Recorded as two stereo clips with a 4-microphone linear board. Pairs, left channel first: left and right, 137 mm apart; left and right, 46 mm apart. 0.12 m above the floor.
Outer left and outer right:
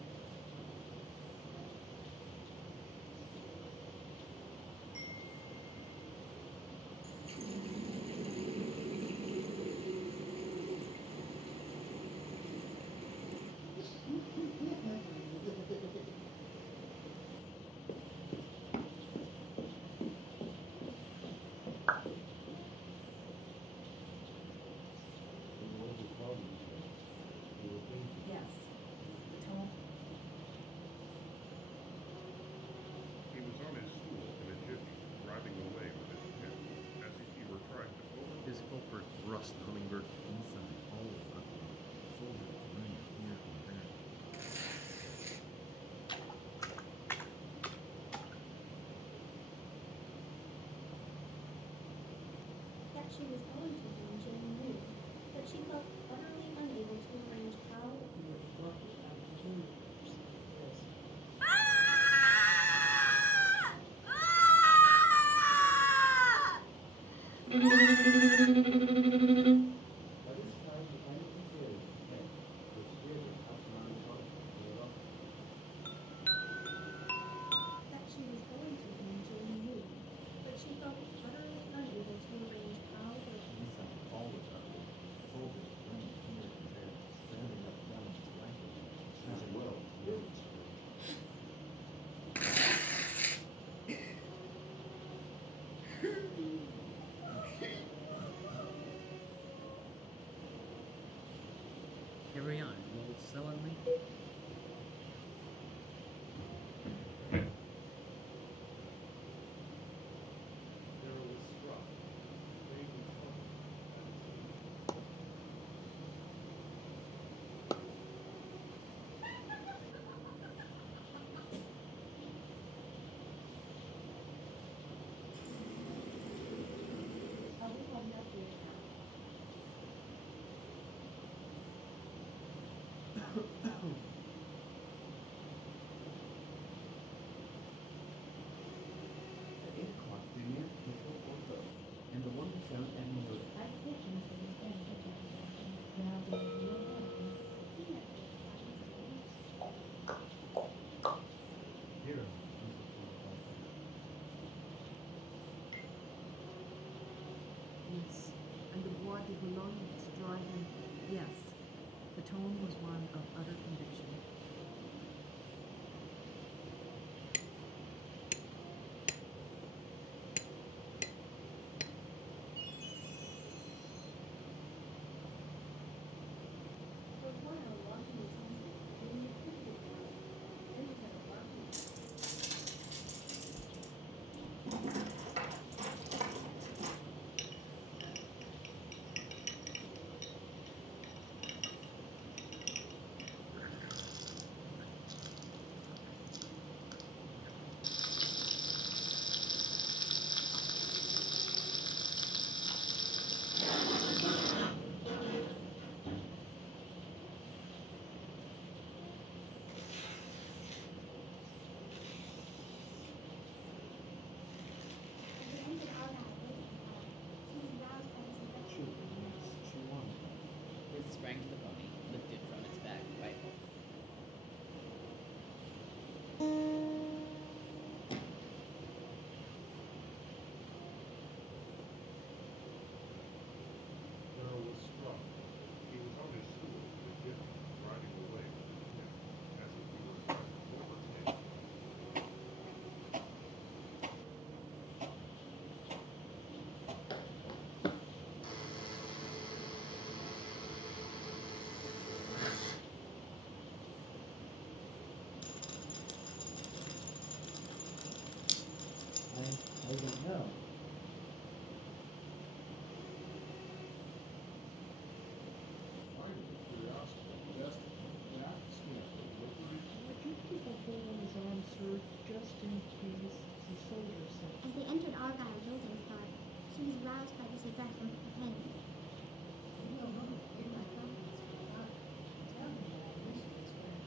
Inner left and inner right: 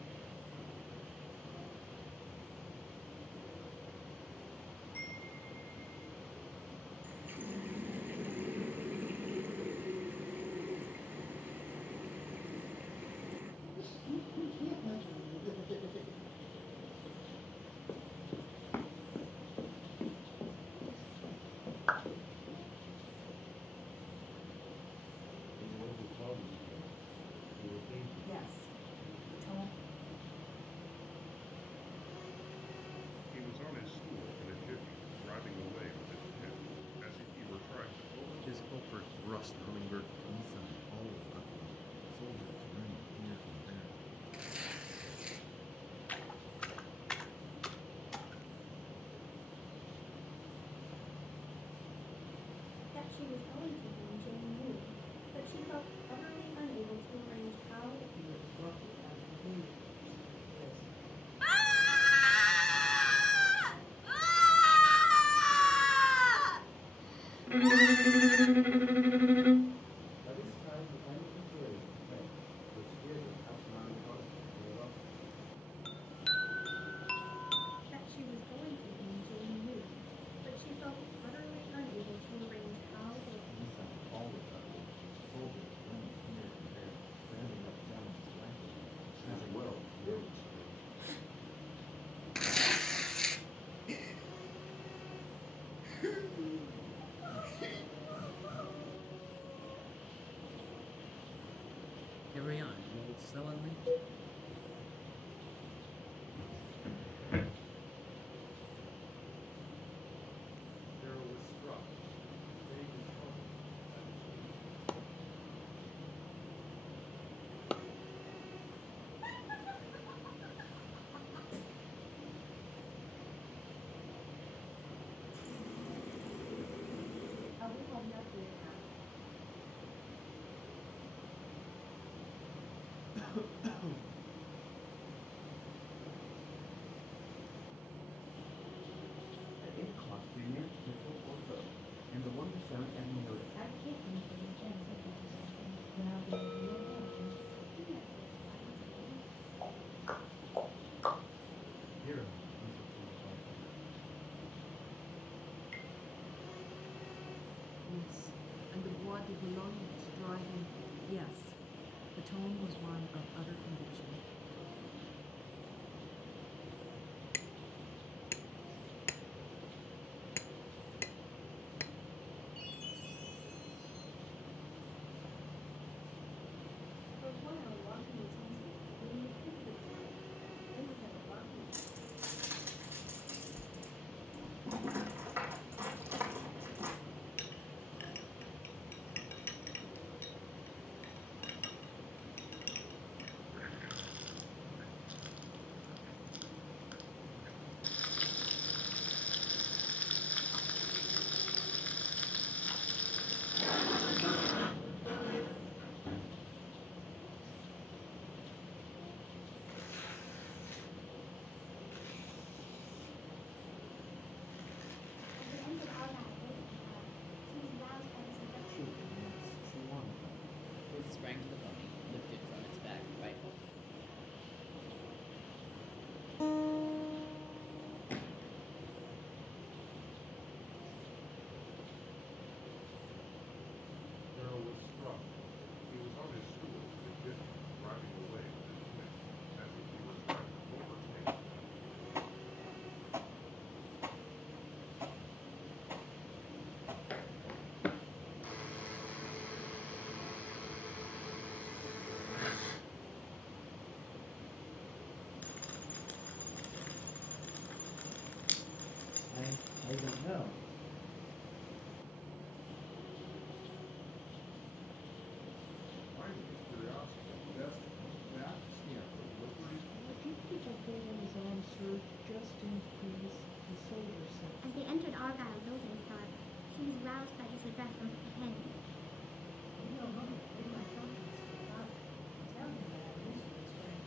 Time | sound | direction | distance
4.9 | a chime | 55° left (ahead or behind) | 5.5 m
7.0 | a running tap | 45° right (ahead or behind) | 1.3 m
13.6 | laughter | 30° left (ahead or behind) | 3.5 m
17.9 | running footsteps | 80° left | 1.9 m
21.9 | a clap | 15° right (ahead or behind) | 1.2 m
25.6 | a man speaking | 25° left (ahead or behind) | 3 m
28.2 | a woman speaking | 75° left (ahead or behind) | 7.5 m
33.3 | a man speaking | 15° left (ahead or behind) | 2 m
38.5 | a man speaking | centre (ahead or behind) | 1.1 m
40.2 | a man speaking | 15° left (ahead or behind) | 1.1 m
44.3 | tearing paper | 20° right (ahead or behind) | 2 m
46.1 | footsteps | 35° left (ahead or behind) | 1.4 m
52.9 | a woman speaking | 45° left (ahead or behind) | 3.5 m
58.2 | a woman speaking | 45° right (ahead or behind) | 3.5 m
61.4 | a scream | 15° left (ahead or behind) | 1.5 m
67.5 | a violin | 45° right (ahead or behind) | 0.8 m
70.2 | a man speaking | 80° left | 6.5 m
75.8 | a chime | 15° left (ahead or behind) | 0.5 m
77.9 | a woman speaking | 30° left (ahead or behind) | 2.5 m
83.5 | a man speaking | 25° left (ahead or behind) | 4.5 m
89.2 | a man speaking | 65° left (ahead or behind) | 4.5 m
91.0 | a gasp | 65° right (ahead or behind) | 2 m
92.3 | tearing paper | 10° left (ahead or behind) | 1.7 m
93.9 | a gasp | 10° left (ahead or behind) | 2.5 m
97.0 | crying | 65° left (ahead or behind) | 3 m
102.3 | a man speaking | 5° right (ahead or behind) | 1.1 m
103.9 | a cowbell | 5° left (ahead or behind) | 3 m
106.3 | a drawer | 50° left (ahead or behind) | 5.5 m
111.0 | a man speaking | 75° left (ahead or behind) | 6 m
114.9 | chopping | 25° left (ahead or behind) | 0.6 m
119.2 | laughter | 75° left (ahead or behind) | 7.5 m
121.5 | a snare drum | 60° left (ahead or behind) | 6 m
125.3 | a running tap | 80° left | 4 m
127.6 | a woman speaking | 55° right (ahead or behind) | 3 m
133.2 | a cough | 15° left (ahead or behind) | 1.6 m
139.6 | a man speaking | 70° left (ahead or behind) | 5 m
143.6 | a woman speaking | 25° left (ahead or behind) | 3.5 m
146.3 | a bell | 50° left (ahead or behind) | 5.5 m
147.8 | a woman speaking | centre (ahead or behind) | 4 m
149.6 | ticking | 45° left (ahead or behind) | 3 m
152.0 | a man speaking | 75° left (ahead or behind) | 6 m
155.7 | tapping | 35° left (ahead or behind) | 3 m
157.8 | a woman speaking | 20° right (ahead or behind) | 1.5 m
161.1 | a woman speaking | 5° left (ahead or behind) | 1.2 m
167.3 | hammering | 60° left (ahead or behind) | 0.5 m
172.6 | a chime | 20° left (ahead or behind) | 5 m
177.2 | a woman speaking | 80° left | 6.5 m
181.7 | keys jangling | 55° right (ahead or behind) | 3.5 m
187.4 | a clink | 60° left (ahead or behind) | 1.7 m
193.5 | a running tap | 30° right (ahead or behind) | 1.0 m
197.8 | frying | 35° left (ahead or behind) | 1.0 m
203.5 | a sliding door | 50° left (ahead or behind) | 4.5 m
209.7 | tearing paper | 55° left (ahead or behind) | 3 m
215.4 | a woman speaking | 80° left | 6.5 m
218.7 | a man speaking | 60° left (ahead or behind) | 3 m
220.9 | a man speaking | centre (ahead or behind) | 2 m
226.4 | a guitar | 60° left (ahead or behind) | 1.3 m
228.1 | a gunshot | 40° left (ahead or behind) | 2 m
234.3 | a man speaking | 50° right (ahead or behind) | 3 m
235.9 | a man speaking | 75° left (ahead or behind) | 4.5 m
240.3 | footsteps | 20° right (ahead or behind) | 1.1 m
247.1 | footsteps | 35° left (ahead or behind) | 0.7 m
248.4 | a buzzer | 40° left (ahead or behind) | 4.5 m
255.4 | dripping | 40° left (ahead or behind) | 1.6 m
259.3 | a man speaking | 35° left (ahead or behind) | 2 m
266.1 | a man speaking | 50° left (ahead or behind) | 2.5 m
269.9 | a woman speaking | centre (ahead or behind) | 1.7 m
274.6 | a woman speaking | 30° right (ahead or behind) | 1.3 m
279.7 | a woman speaking | 75° left (ahead or behind) | 6 m